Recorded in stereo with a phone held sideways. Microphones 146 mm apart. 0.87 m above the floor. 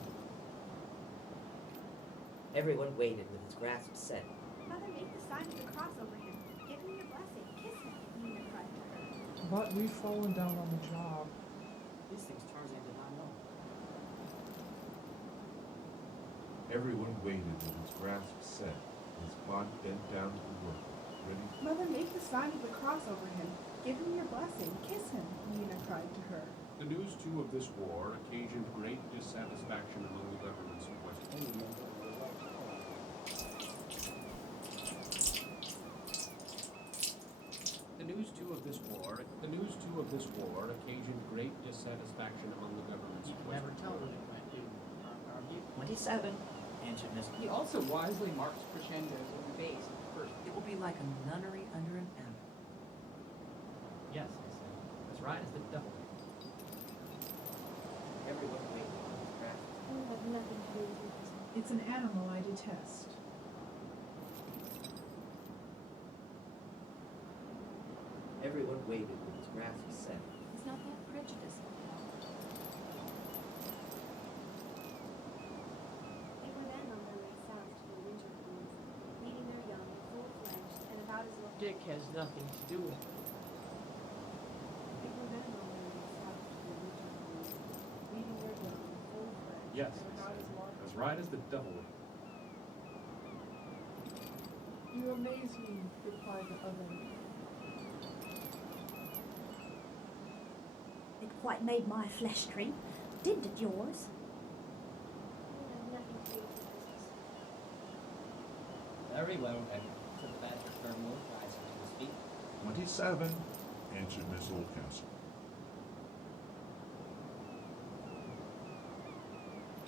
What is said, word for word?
Everyone waited with his grasp set. Mother, make the sign of the cross over him. Give him your blessing. Kiss him, Nina cried to her. But we've fallen down on the job. These things Tarzan did not know. Everyone waited with his grasp set, his body bent down to the work. Ready? Mother, make the sign of the cross over him. Give him your blessing. Kiss him, Nina cried to her. The news, too, of this war occasioned great dissatisfaction among the governments of West India. The news, too, of this war, the news, too, of this war occasioned great dissatisfaction among the governments of West India. Never tell when it went to twenty-seven, answered Miss He also wisely marks crescendos at the base of the first. It will be like a nunnery under an apple. Yes, I said. That's right, it's the devil. Everyone waited on his grasp. I have nothing to do with your business. It's an animal I detest. Everyone waited with his grasp set. He's not that prejudiced. They were then on their way south to the winter woods, leading their young full-fledged and about as well. Dick has nothing to do with it. They were then on their way south to the winter woods, leading their young full-fledged yes, and about as well. As right as the devil. You amaze me, replied the other. It quite made my flesh creep, didn't it yours? I have nothing to do with the business. Very well, then, said the Badger Thermal, rising to his feet. Twenty-seven, answered Miss Oldcastle.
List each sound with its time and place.
2.5 s a man speaking: 45° left (ahead or behind), 0.7 m
4.7 s a woman speaking: 5° left (ahead or behind), 0.7 m
9.4 s a woman speaking: 25° left (ahead or behind), 0.6 m
12.1 s a man speaking: 50° right (ahead or behind), 1.6 m
16.7 s a man speaking: 70° right (ahead or behind), 1.6 m
21.6 s a woman speaking: 30° right (ahead or behind), 0.7 m
26.8 s a man speaking: 35° right (ahead or behind), 1.2 m
31.3 s a man speaking: 50° right (ahead or behind), 1.4 m
33.3 s chewing: 55° right (ahead or behind), 0.9 m
38.0 s a man speaking: 5° right (ahead or behind), 0.6 m
39.4 s a man speaking: 40° right (ahead or behind), 0.6 m
43.2 s a man speaking: 25° left (ahead or behind), 0.5 m
45.8 s a man speaking: 15° right (ahead or behind), 0.9 m
47.4 s a woman speaking: 30° left (ahead or behind), 1.0 m
50.5 s a woman speaking: centre (ahead or behind), 0.8 m
54.1 s a man speaking: 5° right (ahead or behind), 0.8 m
58.2 s a man speaking: 20° left (ahead or behind), 0.8 m
59.9 s a woman speaking: 50° right (ahead or behind), 1.1 m
61.5 s a woman speaking: 40° right (ahead or behind), 1.0 m
68.4 s a man speaking: 55° right (ahead or behind), 1.2 m
70.5 s a woman speaking: 15° right (ahead or behind), 0.6 m
76.4 s a woman speaking: 35° right (ahead or behind), 1.1 m
81.6 s a woman speaking: 10° right (ahead or behind), 0.5 m
85.0 s a woman speaking: 25° right (ahead or behind), 1.4 m
89.7 s a man speaking: 25° right (ahead or behind), 1.3 m
94.9 s a woman speaking: 30° left (ahead or behind), 1.0 m
101.2 s a woman speaking: 15° left (ahead or behind), 0.6 m
105.5 s a woman speaking: 55° right (ahead or behind), 1.3 m
109.1 s a man speaking: 40° left (ahead or behind), 1.0 m
112.6 s a man speaking: 15° left (ahead or behind), 0.5 m